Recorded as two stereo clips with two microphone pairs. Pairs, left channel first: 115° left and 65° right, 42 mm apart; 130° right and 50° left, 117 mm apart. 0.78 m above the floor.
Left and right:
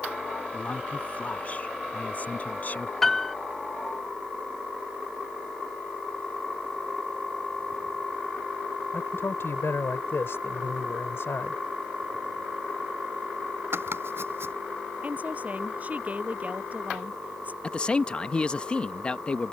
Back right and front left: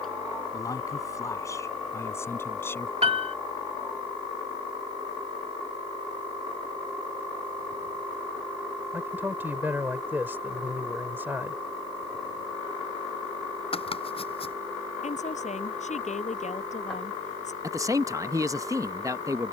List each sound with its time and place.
0.5 s a man speaking: 170° left; by 2.9 s 160° left
3.0 s a piano: 30° left
8.9 s a man speaking: 125° left
13.7 s chopping: 90° right
15.0 s a woman speaking: 120° right
17.6 s a man speaking: 75° left